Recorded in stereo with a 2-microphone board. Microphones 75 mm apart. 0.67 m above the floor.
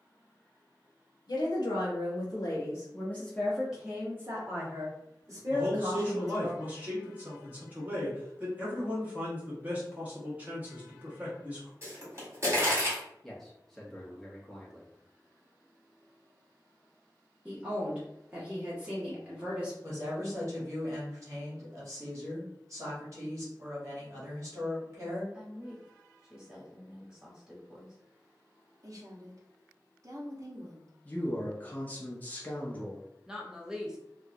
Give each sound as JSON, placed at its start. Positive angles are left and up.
{"t": 1.3, "sound": "a woman speaking", "side_deg": 70, "distance_m": 1.3}
{"t": 5.5, "sound": "a man speaking", "side_deg": -20, "distance_m": 1.6}
{"t": 11.8, "sound": "a pop", "side_deg": -35, "distance_m": 1.8}
{"t": 13.2, "sound": "a man speaking", "side_deg": 5, "distance_m": 1.0}
{"t": 17.4, "sound": "a woman speaking", "side_deg": -15, "distance_m": 1.5}
{"t": 19.8, "sound": "a woman speaking", "side_deg": -35, "distance_m": 1.3}
{"t": 25.3, "sound": "a woman speaking", "side_deg": -10, "distance_m": 1.3}
{"t": 28.8, "sound": "a woman speaking", "side_deg": -50, "distance_m": 0.9}
{"t": 31.1, "sound": "a man speaking", "side_deg": 20, "distance_m": 0.7}
{"t": 33.3, "sound": "a woman speaking", "side_deg": -10, "distance_m": 0.7}